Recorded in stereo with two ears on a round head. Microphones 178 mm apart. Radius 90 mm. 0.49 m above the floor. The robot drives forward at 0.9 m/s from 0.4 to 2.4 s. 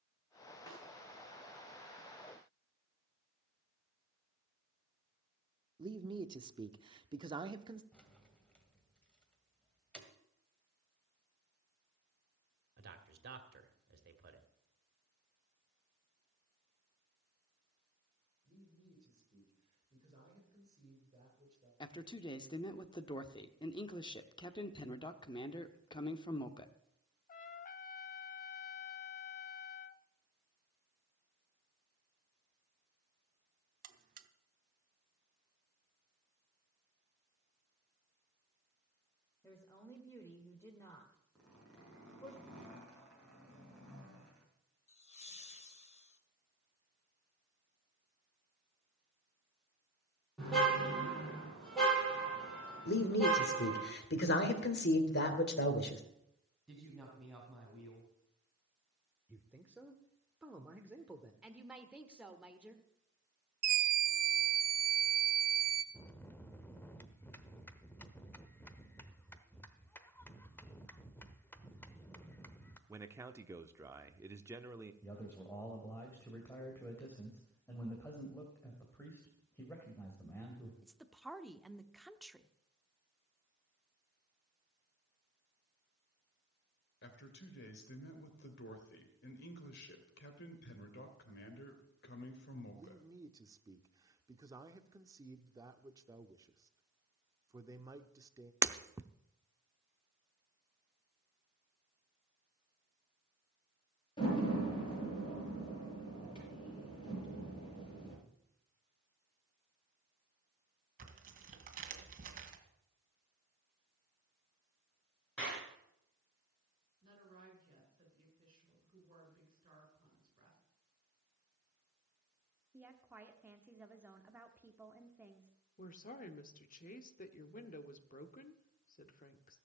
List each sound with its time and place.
0.7 s a snare drum: 20° left (ahead or behind), 5.5 m
5.8 s a man speaking: 25° right (ahead or behind), 0.7 m
7.9 s keys jangling: 5° left (ahead or behind), 2 m
12.8 s a man speaking: 50° right (ahead or behind), 1.9 m
18.4 s a man speaking: 20° right (ahead or behind), 8.5 m
21.8 s a man speaking: 25° left (ahead or behind), 0.9 m
27.3 s a trumpet: 40° left (ahead or behind), 0.7 m
33.8 s a buzzer: 40° right (ahead or behind), 1.0 m
39.4 s a woman speaking: 15° left (ahead or behind), 1.7 m
41.4 s a zipper: 5° left (ahead or behind), 6.5 m
44.9 s laughter: 35° left (ahead or behind), 2.5 m
50.4 s a car horn: 5° left (ahead or behind), 9 m
52.9 s a man speaking: 55° left (ahead or behind), 2 m
56.7 s a man speaking: centre (ahead or behind), 3.5 m
59.3 s a man speaking: 5° right (ahead or behind), 1.0 m
61.4 s a woman speaking: 5° right (ahead or behind), 1.4 m
63.6 s a scream: 50° right (ahead or behind), 1.3 m
65.9 s a bell: 10° left (ahead or behind), 0.9 m
72.9 s a man speaking: 15° right (ahead or behind), 0.7 m
75.0 s a man speaking: 15° left (ahead or behind), 2.5 m
80.8 s a woman speaking: centre (ahead or behind), 0.8 m
87.0 s a man speaking: 55° left (ahead or behind), 2.5 m
92.8 s a man speaking: 15° right (ahead or behind), 0.9 m
98.6 s breaking glass: 15° right (ahead or behind), 0.6 m
104.2 s a door slam: 25° left (ahead or behind), 6 m
111.0 s tearing paper: 45° right (ahead or behind), 2 m
115.4 s a clap: 5° left (ahead or behind), 7 m
117.0 s a woman speaking: 25° right (ahead or behind), 6.5 m
122.7 s a woman speaking: 10° right (ahead or behind), 1.1 m
125.8 s a woman speaking: 45° left (ahead or behind), 1.2 m